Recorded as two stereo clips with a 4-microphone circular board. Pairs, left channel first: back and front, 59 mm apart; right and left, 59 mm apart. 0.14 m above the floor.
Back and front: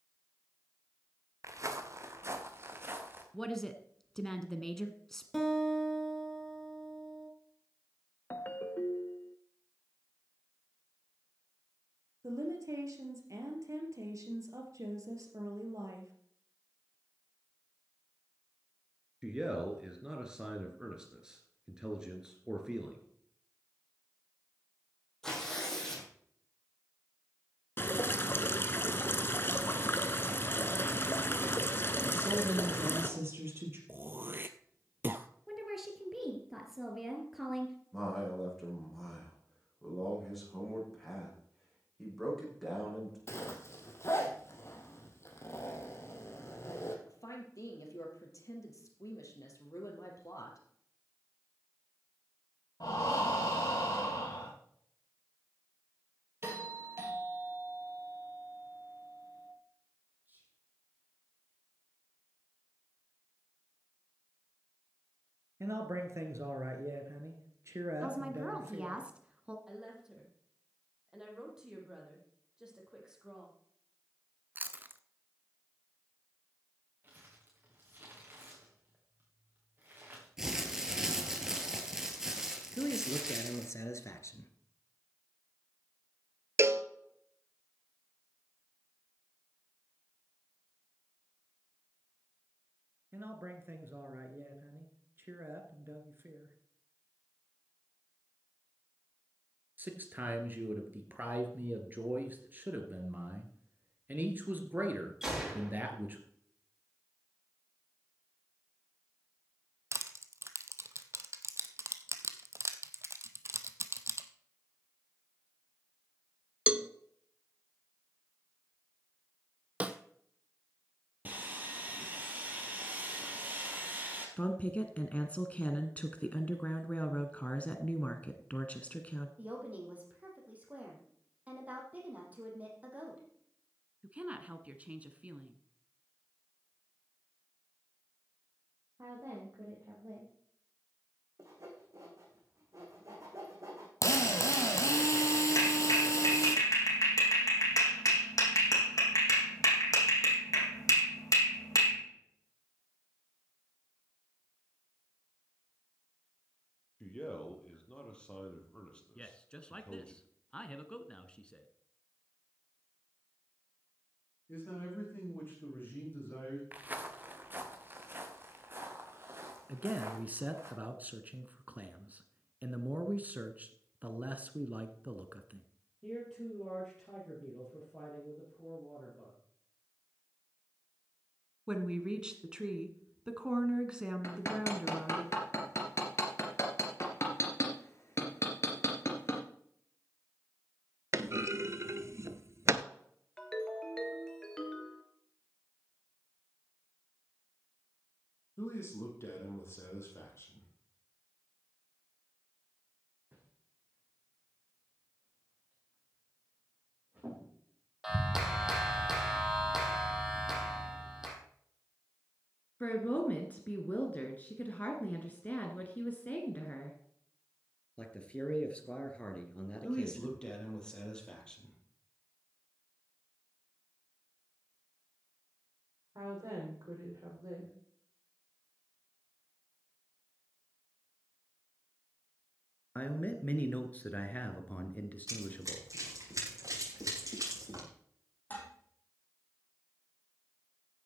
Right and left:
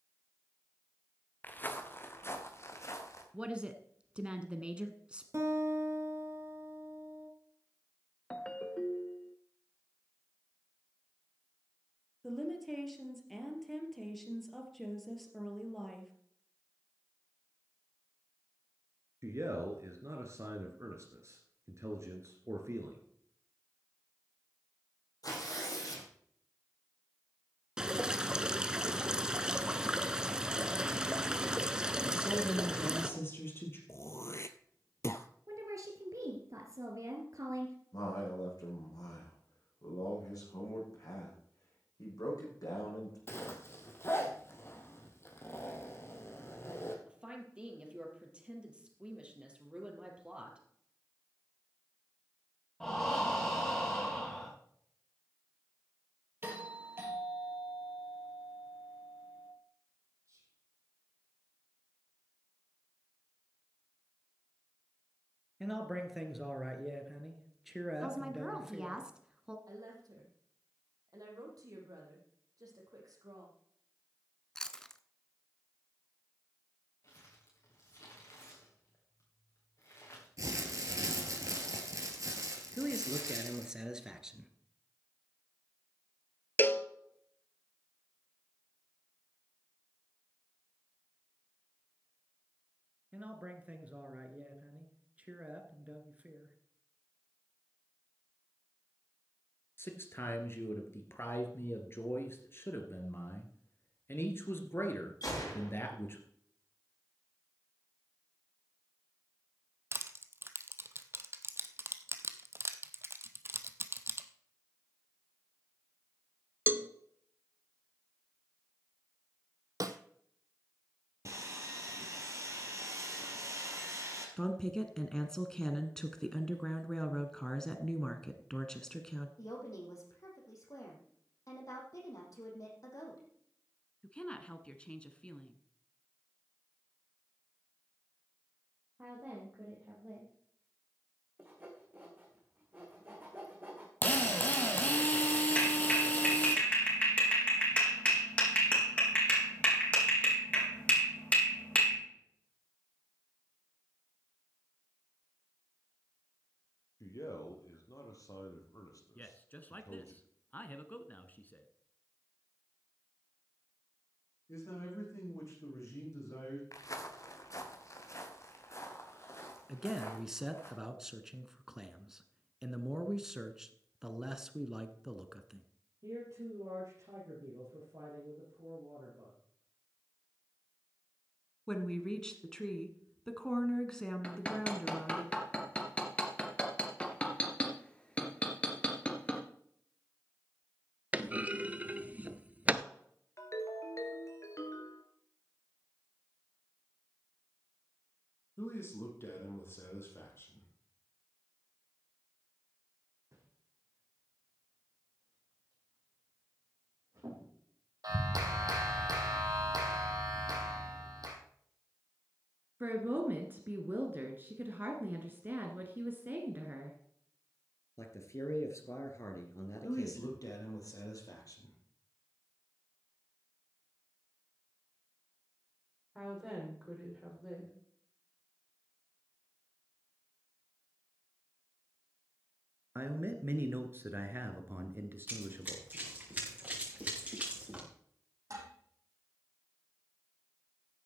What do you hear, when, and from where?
1.4 s footsteps: 30° right, 2 m; by 3.2 s 55° right, 3 m
3.3 s a woman speaking: 105° left, 1.1 m
5.3 s a guitar: 95° left, 2.5 m
8.3 s a ringtone: 155° right, 0.5 m
12.2 s a woman speaking: 5° right, 3 m
19.2 s a man speaking: 75° left, 1.9 m
25.2 s tearing paper: 100° right, 6 m
27.8 s dripping: 160° left, 1.0 m
32.1 s a woman speaking: 45° right, 3.5 m
33.9 s throat clearing: 55° right, 0.9 m
35.5 s a woman speaking: 85° left, 2.5 m
37.9 s a man speaking: 95° right, 8 m
43.3 s a zipper: 140° right, 2.5 m
47.0 s a woman speaking: 160° left, 3.5 m
52.8 s breathing: 170° right, 4.5 m
56.4 s a doorbell: 40° left, 5 m
60.2 s whispering: 55° left, 4.5 m
65.6 s a man speaking: straight ahead, 2.5 m
68.0 s a woman speaking: 30° left, 1.7 m
69.7 s a woman speaking: 75° left, 4.5 m
74.5 s chewing: 20° right, 0.8 m
77.0 s crumpling: 55° right, 5.5 m
80.4 s crumpling: 80° left, 2.5 m
82.8 s a man speaking: 165° left, 1.7 m
86.6 s a cowbell: 40° right, 0.8 m
93.1 s a man speaking: 30° left, 2 m
99.8 s a man speaking: 55° right, 2.5 m
105.2 s a gunshot: 85° right, 9 m
109.9 s crushing: 40° left, 1.0 m
116.7 s a cowbell: 55° left, 0.7 m
119.8 s a snare drum: 65° left, 0.9 m
121.2 s sawing: 55° left, 3 m
124.4 s a woman speaking: 160° right, 1.2 m
129.4 s a woman speaking: 65° right, 5 m
134.0 s a woman speaking: 40° right, 1.2 m
139.0 s a woman speaking: 30° left, 4 m
141.4 s sawing: 30° left, 4.5 m
144.0 s a drill: 155° right, 2.5 m
145.6 s a clap: 160° right, 5 m
157.0 s a man speaking: 110° right, 3 m
159.2 s a man speaking: 120° right, 1.3 m
164.5 s a man speaking: 125° right, 7 m
166.7 s footsteps: 65° right, 2 m; by 170.7 s 50° right, 4.5 m
169.7 s a man speaking: 15° left, 1.1 m
176.0 s a man speaking: 95° left, 4 m
181.7 s a woman speaking: 35° right, 1.6 m
184.2 s hammering: 160° right, 2.5 m
191.1 s a clunk: 25° left, 0.7 m
193.4 s a ringtone: 105° right, 1.8 m
198.6 s a man speaking: 140° right, 4 m
203.3 s a whoosh: 60° left, 5.5 m
208.0 s a clap: 80° left, 3 m
212.8 s a woman speaking: 125° left, 1.9 m
218.0 s a man speaking: 115° right, 2.5 m
219.8 s a man speaking: 105° right, 4 m
226.2 s a woman speaking: 5° left, 6.5 m
232.9 s a man speaking: 125° left, 1.8 m
235.3 s running footsteps: 30° left, 7.5 m; by 237.9 s 15° left, 7.5 m
238.5 s dishes clattering: 120° left, 3.5 m